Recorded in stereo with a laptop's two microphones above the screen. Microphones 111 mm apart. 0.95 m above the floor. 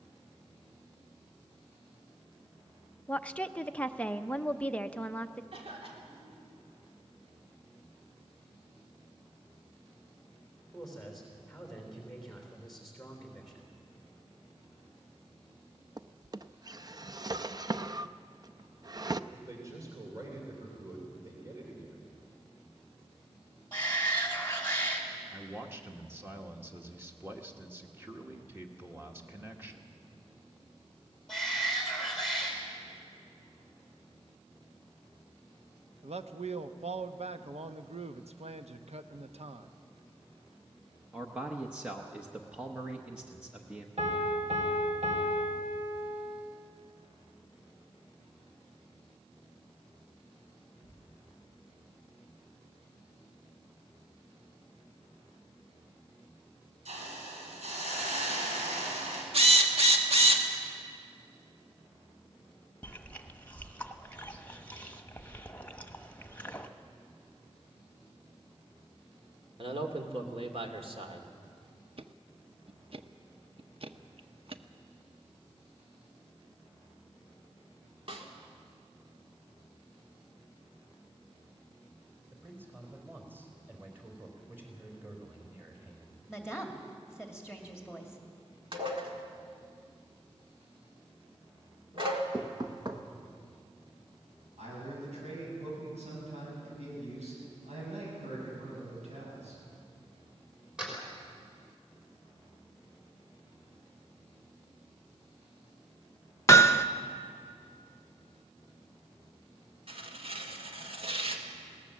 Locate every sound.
3.1 s a woman speaking: 10° left (ahead or behind), 0.5 m
5.5 s a cough: 60° right (ahead or behind), 3.5 m
10.7 s a man speaking: centre (ahead or behind), 3.5 m
16.0 s a drawer: 35° right (ahead or behind), 0.5 m
19.3 s a man speaking: 30° right (ahead or behind), 2.5 m
23.7 s a shout: 20° left (ahead or behind), 2.5 m
25.3 s a man speaking: 20° right (ahead or behind), 1.9 m
31.3 s a shout: 5° left (ahead or behind), 3.5 m
36.0 s a man speaking: 70° right (ahead or behind), 0.8 m
41.1 s a man speaking: 10° right (ahead or behind), 0.8 m
44.0 s a piano: 90° right, 3 m
50.8 s a thud: 80° right, 7.5 m
56.9 s a hiss: 85° right, 4.5 m
59.3 s a drill: 65° right (ahead or behind), 1.5 m
62.8 s chewing: 15° left (ahead or behind), 1.2 m
69.6 s a man speaking: 55° right (ahead or behind), 2.5 m
72.0 s ticking: 55° right (ahead or behind), 0.8 m
78.1 s a snare drum: 55° right (ahead or behind), 1.8 m
82.3 s a man speaking: 20° right (ahead or behind), 4.5 m
86.3 s a woman speaking: 5° right (ahead or behind), 2.5 m
88.7 s dishes clattering: 50° right (ahead or behind), 1.6 m
92.3 s knocking: 35° right (ahead or behind), 1.0 m
94.6 s a man speaking: 80° right, 8.5 m
100.8 s a door slam: 5° right (ahead or behind), 3.5 m
106.5 s hammering: 25° left (ahead or behind), 0.8 m
109.9 s tearing paper: 60° right (ahead or behind), 1.7 m